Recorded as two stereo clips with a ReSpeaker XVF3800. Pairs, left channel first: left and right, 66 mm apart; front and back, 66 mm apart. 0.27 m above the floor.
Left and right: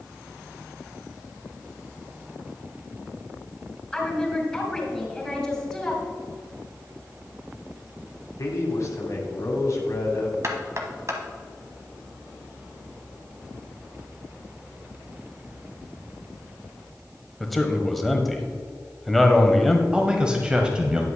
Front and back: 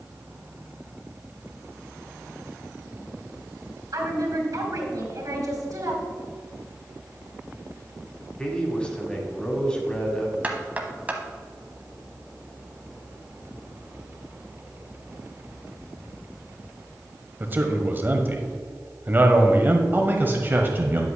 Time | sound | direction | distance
3.9 | a woman speaking | 175° left | 3.5 m
8.4 | a man speaking | 70° left | 1.8 m
10.4 | knocking | 115° right | 1.2 m
17.4 | a man speaking | straight behind | 1.1 m
19.9 | a man speaking | 155° right | 1.1 m